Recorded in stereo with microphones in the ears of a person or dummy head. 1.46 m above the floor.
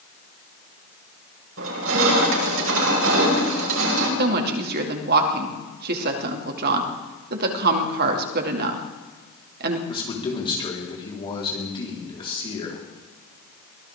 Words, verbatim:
"So much easier than walking," she said to Uncle John, "that the common car is good enough." And This would demonstrate that he was indeed a seer.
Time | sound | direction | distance
1.6 | crushing | 80° right | 5.5 m
4.2 | a woman speaking | 55° right (ahead or behind) | 2.5 m
9.9 | a man speaking | 30° left (ahead or behind) | 4 m